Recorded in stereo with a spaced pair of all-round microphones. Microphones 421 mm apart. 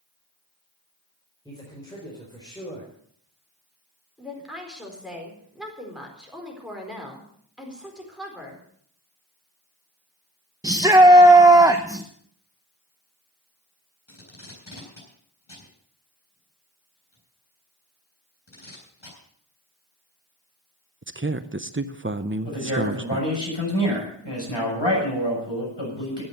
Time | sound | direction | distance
1.4 | a man speaking | 10° left (ahead or behind) | 4 m
4.2 | a woman speaking | centre (ahead or behind) | 4 m
10.6 | a shout | 10° right (ahead or behind) | 0.8 m
14.1 | tape being pulled | 85° left | 8.5 m
21.0 | a man speaking | 30° right (ahead or behind) | 0.6 m
22.4 | a man speaking | 85° left | 7 m